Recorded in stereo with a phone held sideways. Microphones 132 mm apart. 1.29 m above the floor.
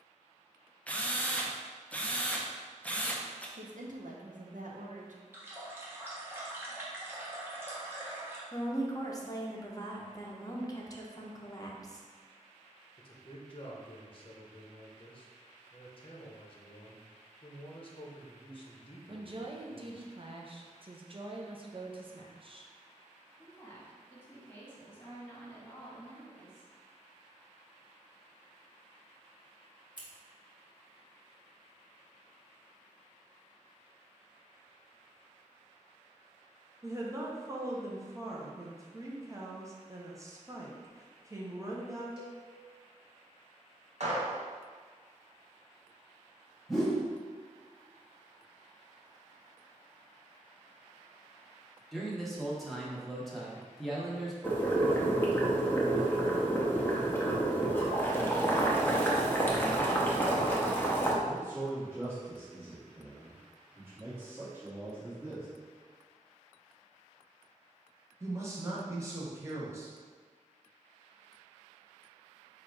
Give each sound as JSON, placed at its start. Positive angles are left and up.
{"t": 0.9, "sound": "a drill", "side_deg": 10, "distance_m": 0.6}
{"t": 3.6, "sound": "a woman speaking", "side_deg": -80, "distance_m": 0.8}
{"t": 5.3, "sound": "a running tap", "side_deg": -15, "distance_m": 1.1}
{"t": 8.5, "sound": "a woman speaking", "side_deg": 30, "distance_m": 0.7}
{"t": 13.0, "sound": "a man speaking", "side_deg": 45, "distance_m": 0.7}
{"t": 19.1, "sound": "a woman speaking", "side_deg": -40, "distance_m": 0.6}
{"t": 23.4, "sound": "a woman speaking", "side_deg": 15, "distance_m": 1.6}
{"t": 30.0, "sound": "scissors", "side_deg": -35, "distance_m": 0.9}
{"t": 36.8, "sound": "a woman speaking", "side_deg": -25, "distance_m": 0.8}
{"t": 42.2, "sound": "a cowbell", "side_deg": 30, "distance_m": 1.5}
{"t": 44.0, "sound": "a gunshot", "side_deg": -60, "distance_m": 1.6}
{"t": 46.7, "sound": "a whoosh", "side_deg": 0, "distance_m": 1.0}
{"t": 51.9, "sound": "a man speaking", "side_deg": 0, "distance_m": 1.0}
{"t": 54.4, "sound": "boiling", "side_deg": 15, "distance_m": 0.7}
{"t": 61.2, "sound": "a man speaking", "side_deg": -20, "distance_m": 1.9}
{"t": 68.2, "sound": "a man speaking", "side_deg": -20, "distance_m": 0.9}